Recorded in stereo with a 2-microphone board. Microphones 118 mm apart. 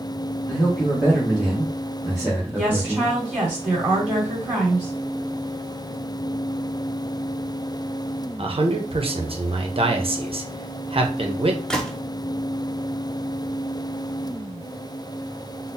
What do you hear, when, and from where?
0.5 s a man speaking: centre (ahead or behind), 1.0 m
2.6 s a woman speaking: 15° right (ahead or behind), 2 m
8.4 s a man speaking: 55° right (ahead or behind), 0.6 m
11.7 s a gunshot: 5° left (ahead or behind), 0.5 m